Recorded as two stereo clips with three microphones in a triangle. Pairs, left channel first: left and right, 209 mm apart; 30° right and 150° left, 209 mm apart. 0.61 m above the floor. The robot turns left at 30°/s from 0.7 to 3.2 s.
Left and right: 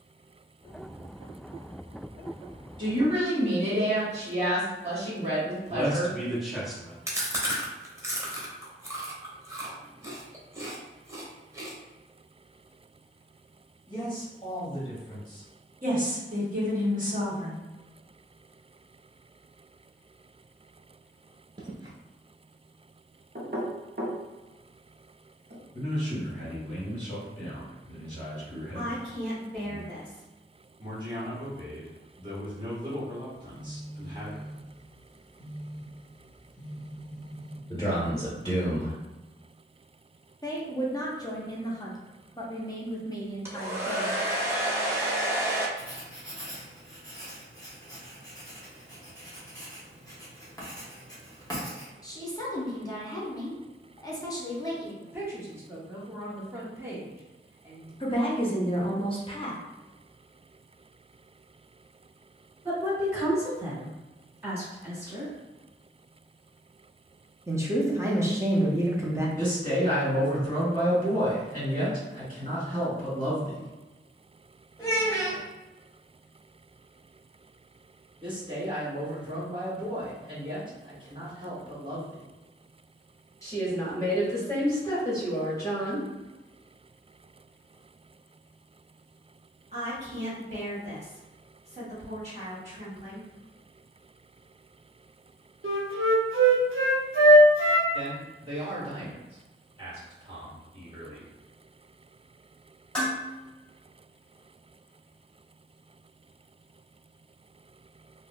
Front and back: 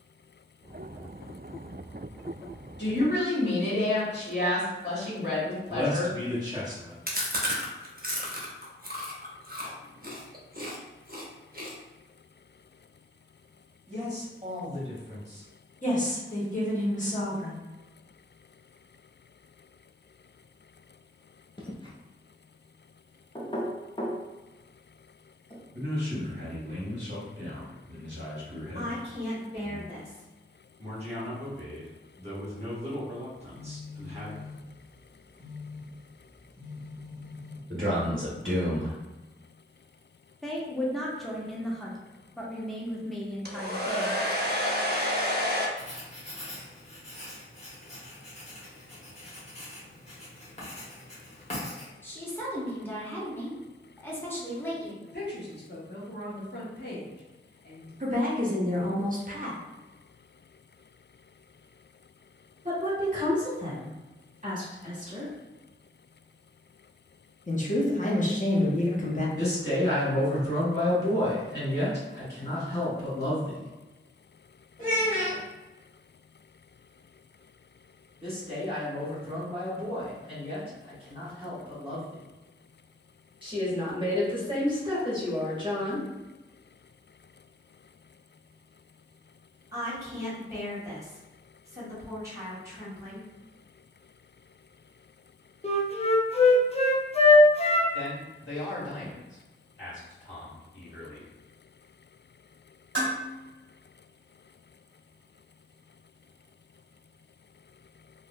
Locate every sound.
2.8 s a woman speaking: 25° right, 1.5 m; by 6.2 s 40° right, 1.5 m
5.7 s a man speaking: 175° right, 0.8 m
7.1 s chewing: 165° right, 0.6 m
13.9 s a man speaking: 140° left, 1.2 m
15.8 s a woman speaking: 65° right, 1.2 m
21.6 s footsteps: 55° right, 0.6 m
23.4 s knocking: 95° right, 0.6 m
25.7 s a man speaking: 170° left, 1.7 m
28.7 s a woman speaking: 175° left, 1.2 m
30.8 s a man speaking: 155° right, 1.5 m
33.3 s a phone buzzing: 30° right, 1.6 m
37.7 s a man speaking: 160° left, 1.7 m
40.4 s a woman speaking: 60° left, 0.6 m
43.5 s a hair dryer: 165° right, 0.6 m
45.8 s writing: 20° left, 0.9 m
52.0 s a woman speaking: 40° left, 0.8 m
55.0 s a woman speaking: 15° right, 1.0 m
58.0 s a woman speaking: 140° left, 0.7 m
62.6 s a woman speaking: 165° right, 2.0 m
67.5 s a man speaking: 20° right, 0.7 m
69.4 s a man speaking: 25° left, 1.6 m
74.8 s a child speaking: 20° left, 1.4 m
78.2 s a man speaking: 150° right, 1.4 m
83.4 s a woman speaking: 140° left, 1.1 m
89.7 s a woman speaking: 140° right, 1.7 m
95.6 s a flute: 95° right, 0.5 m
97.9 s a man speaking: 30° right, 1.5 m
103.0 s dishes clattering: 175° left, 1.6 m